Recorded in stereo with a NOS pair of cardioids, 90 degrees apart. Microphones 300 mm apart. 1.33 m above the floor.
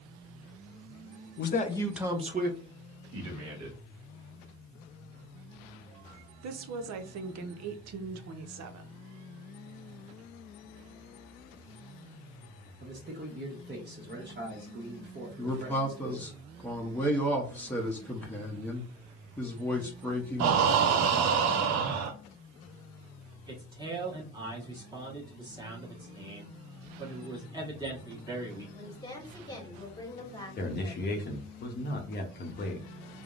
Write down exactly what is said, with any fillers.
Was that you, Tom Swift? He demanded. This was, I think, in eighteen twenty-seven. With his thickly bearded face, his reddish eyes gleamed forth. Your path has gone way off, said his companion, his voice breaking. Its tail and eyes responded to the sound of its name, but it was evidently very weak. When he stands again, we'll bring them back. Their initiation was not yet complete.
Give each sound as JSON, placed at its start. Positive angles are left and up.
{"t": 1.4, "sound": "a man speaking", "azimuth_deg": 40, "distance_m": 0.6}
{"t": 6.4, "sound": "a woman speaking", "azimuth_deg": -65, "distance_m": 0.6}
{"t": 12.8, "sound": "a man speaking", "azimuth_deg": -30, "distance_m": 0.9}
{"t": 15.4, "sound": "a man speaking", "azimuth_deg": 5, "distance_m": 0.7}
{"t": 20.4, "sound": "breathing", "azimuth_deg": -60, "distance_m": 0.6}
{"t": 23.5, "sound": "a man speaking", "azimuth_deg": -15, "distance_m": 1.2}
{"t": 28.8, "sound": "a woman speaking", "azimuth_deg": 15, "distance_m": 1.1}
{"t": 30.6, "sound": "a man speaking", "azimuth_deg": 35, "distance_m": 0.7}